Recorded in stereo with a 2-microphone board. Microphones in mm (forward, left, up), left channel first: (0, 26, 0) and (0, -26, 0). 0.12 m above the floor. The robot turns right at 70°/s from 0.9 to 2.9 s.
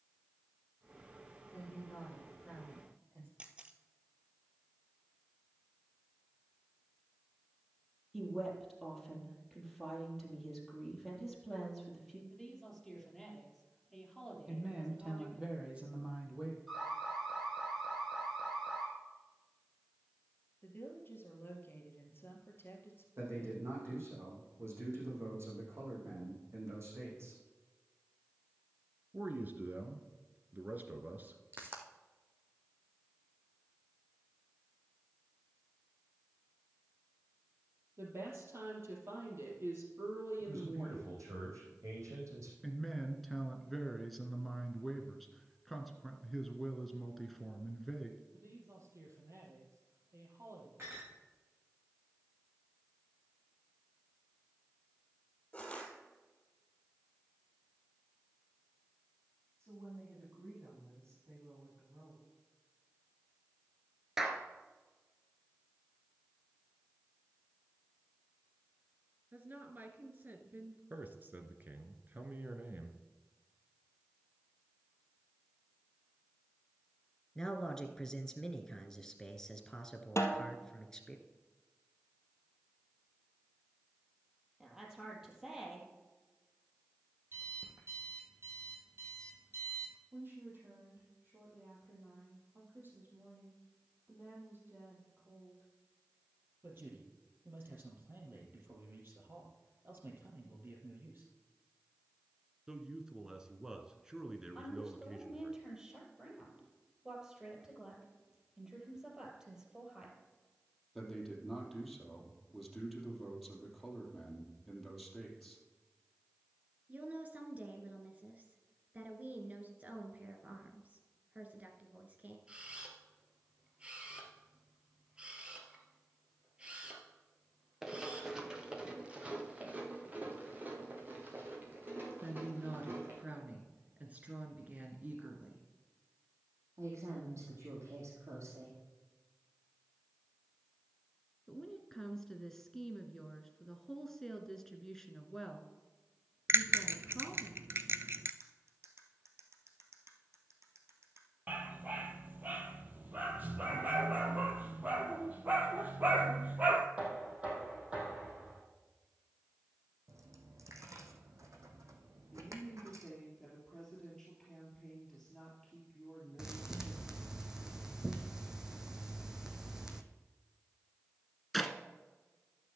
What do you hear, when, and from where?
1.5 s a woman speaking: 120° left, 7 m; by 3.3 s 140° right, 7 m
3.4 s a camera shutter: 20° right (ahead or behind), 0.9 m
8.1 s a woman speaking: 5° right (ahead or behind), 3.5 m
12.3 s a man speaking: centre (ahead or behind), 3.5 m
14.5 s a man speaking: 20° right (ahead or behind), 3 m
16.7 s an alarm: centre (ahead or behind), 5.5 m
20.6 s a woman speaking: 45° left (ahead or behind), 2.5 m
23.2 s a man speaking: 55° right (ahead or behind), 6 m
29.1 s a man speaking: 40° right (ahead or behind), 1.4 m
31.5 s a pop: 40° right (ahead or behind), 1.9 m
38.0 s a woman speaking: 55° right (ahead or behind), 3.5 m
40.4 s a man speaking: 75° right (ahead or behind), 4.5 m
42.6 s a man speaking: centre (ahead or behind), 1.4 m
48.3 s a man speaking: 65° right (ahead or behind), 3 m
50.8 s a clink: 50° right (ahead or behind), 7 m
55.5 s crushing: 20° left (ahead or behind), 2.5 m
59.6 s a woman speaking: 60° right (ahead or behind), 7 m
64.2 s a clap: 10° right (ahead or behind), 1.6 m
69.3 s a woman speaking: 40° right (ahead or behind), 1.6 m
70.9 s a man speaking: 35° right (ahead or behind), 1.3 m
77.3 s a man speaking: 10° left (ahead or behind), 1.3 m
80.2 s a snare drum: 60° left (ahead or behind), 1.7 m
84.6 s a woman speaking: 10° right (ahead or behind), 3.5 m
87.3 s an alarm clock: 60° right (ahead or behind), 1.6 m
90.1 s a woman speaking: 45° right (ahead or behind), 4 m
96.6 s a man speaking: 45° right (ahead or behind), 3.5 m
102.7 s a man speaking: 10° right (ahead or behind), 1.1 m
104.5 s a woman speaking: 10° right (ahead or behind), 3.5 m
111.0 s a man speaking: centre (ahead or behind), 3 m
116.9 s a woman speaking: 30° right (ahead or behind), 1.8 m
122.5 s a camera shutter: 20° right (ahead or behind), 2 m
127.8 s running footsteps: 5° right (ahead or behind), 1.9 m; by 133.2 s 45° right (ahead or behind), 4.5 m
132.2 s a woman speaking: 30° right (ahead or behind), 1.6 m
136.8 s a woman speaking: 65° right (ahead or behind), 4 m
141.5 s a woman speaking: 10° left (ahead or behind), 1.3 m
146.5 s a bell: 55° right (ahead or behind), 0.6 m
148.4 s cutlery clinking: 60° right (ahead or behind), 1.7 m
151.5 s a dog barking: 35° right (ahead or behind), 1.0 m
157.0 s knocking: 25° right (ahead or behind), 3.5 m
160.1 s a dropped coin: 80° right, 1.6 m
162.3 s a woman speaking: 5° left (ahead or behind), 3 m
166.4 s a thud: 10° right (ahead or behind), 1.0 m
171.5 s a clap: 5° left (ahead or behind), 0.9 m